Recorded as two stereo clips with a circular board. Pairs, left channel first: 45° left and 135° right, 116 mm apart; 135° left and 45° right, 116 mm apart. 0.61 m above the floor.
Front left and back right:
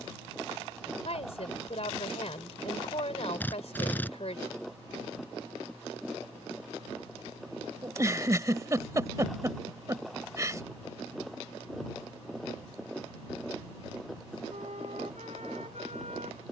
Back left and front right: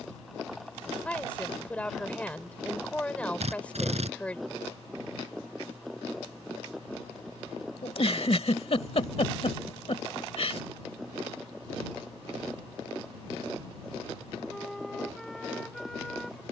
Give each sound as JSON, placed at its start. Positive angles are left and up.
{"t": 1.1, "sound": "a woman speaking", "azimuth_deg": 55}
{"t": 3.4, "sound": "a drill", "azimuth_deg": -30}
{"t": 7.8, "sound": "a giggle", "azimuth_deg": 165}
{"t": 14.5, "sound": "a flute", "azimuth_deg": -140}